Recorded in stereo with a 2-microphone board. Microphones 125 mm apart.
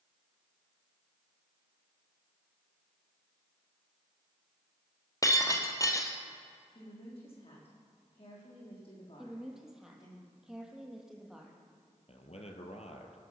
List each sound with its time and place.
5.2 s breaking glass: 25° left (ahead or behind), 1.8 m
6.8 s a woman speaking: 50° left (ahead or behind), 6 m
9.2 s a woman speaking: 5° right (ahead or behind), 3 m
12.1 s a man speaking: 55° left (ahead or behind), 2 m